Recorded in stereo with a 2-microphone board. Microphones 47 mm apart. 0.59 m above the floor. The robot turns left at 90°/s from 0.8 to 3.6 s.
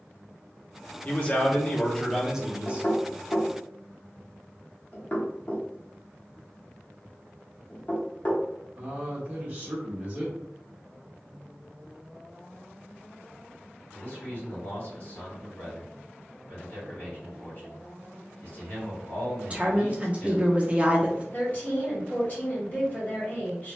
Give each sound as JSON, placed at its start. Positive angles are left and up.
{"t": 1.0, "sound": "a man speaking", "azimuth_deg": 100, "distance_m": 0.8}
{"t": 2.6, "sound": "knocking", "side_deg": 30, "distance_m": 0.8}
{"t": 8.8, "sound": "a man speaking", "side_deg": -25, "distance_m": 0.9}
{"t": 13.9, "sound": "a man speaking", "side_deg": 35, "distance_m": 1.8}
{"t": 19.5, "sound": "a woman speaking", "side_deg": -30, "distance_m": 0.7}
{"t": 21.3, "sound": "a woman speaking", "side_deg": 35, "distance_m": 1.6}